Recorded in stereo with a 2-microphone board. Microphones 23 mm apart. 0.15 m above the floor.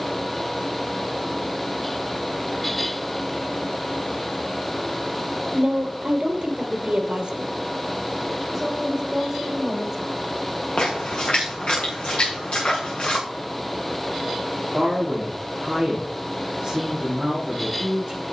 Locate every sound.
5.5 s a woman speaking: 50° right (ahead or behind), 3 m
8.5 s a woman speaking: 10° right (ahead or behind), 7 m
10.8 s a splash: 75° left (ahead or behind), 5 m
12.2 s dishes clattering: 45° left (ahead or behind), 3 m
14.7 s a man speaking: 30° right (ahead or behind), 7 m